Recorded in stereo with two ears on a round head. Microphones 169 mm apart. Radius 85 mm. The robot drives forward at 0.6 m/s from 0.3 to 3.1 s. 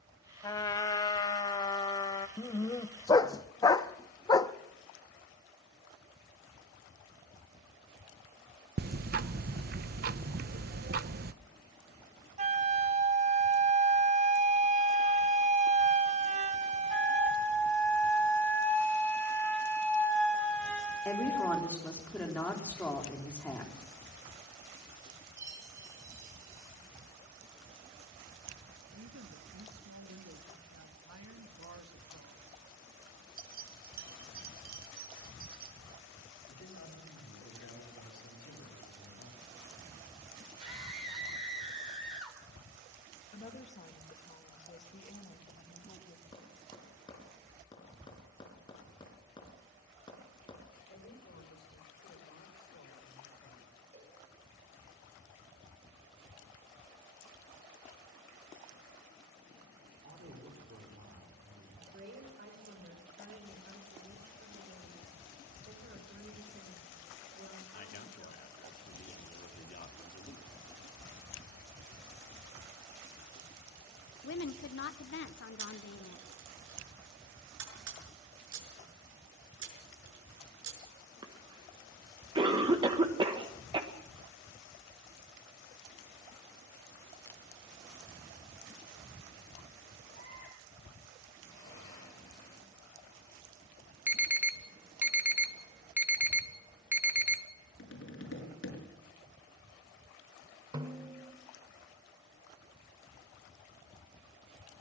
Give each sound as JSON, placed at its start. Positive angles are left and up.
{"t": 0.4, "sound": "a trumpet", "side_deg": 20, "distance_m": 1.5}
{"t": 2.4, "sound": "a dog barking", "side_deg": 15, "distance_m": 0.7}
{"t": 8.8, "sound": "ticking", "side_deg": -50, "distance_m": 0.6}
{"t": 12.4, "sound": "a flute", "side_deg": -35, "distance_m": 0.6}
{"t": 16.9, "sound": "a flute", "side_deg": 5, "distance_m": 2.5}
{"t": 21.1, "sound": "a woman speaking", "side_deg": 10, "distance_m": 3.5}
{"t": 25.4, "sound": "a chime", "side_deg": -15, "distance_m": 4.5}
{"t": 28.9, "sound": "a woman speaking", "side_deg": -85, "distance_m": 1.5}
{"t": 33.4, "sound": "keys jangling", "side_deg": -55, "distance_m": 0.7}
{"t": 36.5, "sound": "a man speaking", "side_deg": 85, "distance_m": 9.5}
{"t": 40.6, "sound": "a scream", "side_deg": -30, "distance_m": 2.5}
{"t": 43.3, "sound": "a woman speaking", "side_deg": 40, "distance_m": 2.5}
{"t": 46.3, "sound": "tapping", "side_deg": 25, "distance_m": 4.5}
{"t": 50.9, "sound": "a woman speaking", "side_deg": 65, "distance_m": 4.5}
{"t": 53.9, "sound": "a cowbell", "side_deg": -35, "distance_m": 6.5}
{"t": 60.0, "sound": "a man speaking", "side_deg": -50, "distance_m": 4.5}
{"t": 61.8, "sound": "a woman speaking", "side_deg": -50, "distance_m": 4.0}
{"t": 67.7, "sound": "a man speaking", "side_deg": 45, "distance_m": 2.0}
{"t": 74.2, "sound": "a woman speaking", "side_deg": 60, "distance_m": 0.8}
{"t": 75.6, "sound": "a camera shutter", "side_deg": -85, "distance_m": 6.5}
{"t": 81.2, "sound": "a cough", "side_deg": -25, "distance_m": 1.4}
{"t": 87.2, "sound": "a camera shutter", "side_deg": 10, "distance_m": 2.0}
{"t": 90.1, "sound": "a baby crying", "side_deg": -60, "distance_m": 4.0}
{"t": 91.4, "sound": "a sliding door", "side_deg": 20, "distance_m": 10.0}
{"t": 94.1, "sound": "an alarm", "side_deg": -10, "distance_m": 1.3}
{"t": 97.8, "sound": "tapping", "side_deg": 80, "distance_m": 5.5}
{"t": 100.7, "sound": "a snare drum", "side_deg": -20, "distance_m": 1.2}